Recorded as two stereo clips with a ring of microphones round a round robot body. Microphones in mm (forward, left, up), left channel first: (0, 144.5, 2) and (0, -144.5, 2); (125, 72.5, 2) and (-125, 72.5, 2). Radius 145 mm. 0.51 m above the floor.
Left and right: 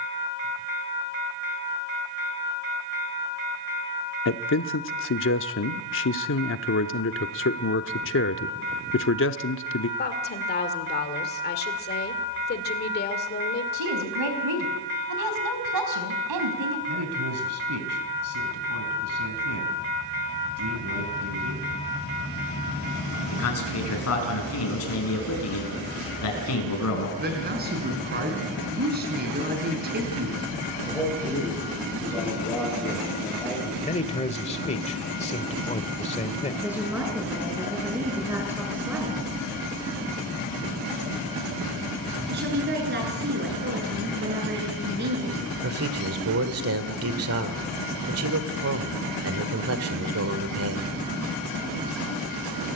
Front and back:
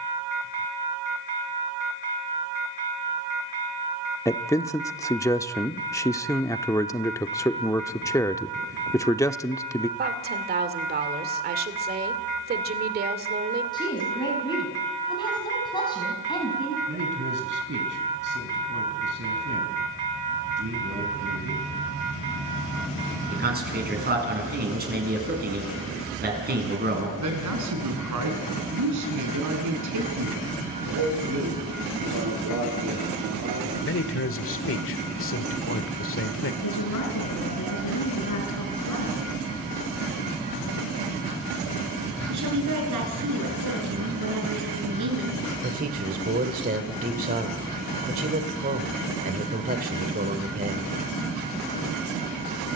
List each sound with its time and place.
4.2 s a man speaking: 75° left, 0.9 m
10.0 s a woman speaking: 140° left, 2 m
13.7 s a woman speaking: 75° right, 4.5 m
16.9 s a man speaking: 125° right, 4.5 m
23.3 s a man speaking: 130° left, 6.5 m
27.2 s a man speaking: 150° right, 4.5 m
30.9 s a man speaking: 170° left, 9 m
33.8 s a man speaking: 25° left, 1.7 m
36.6 s a woman speaking: 5° right, 7 m
42.3 s a woman speaking: 145° right, 6.5 m
45.6 s a man speaking: 120° right, 1.9 m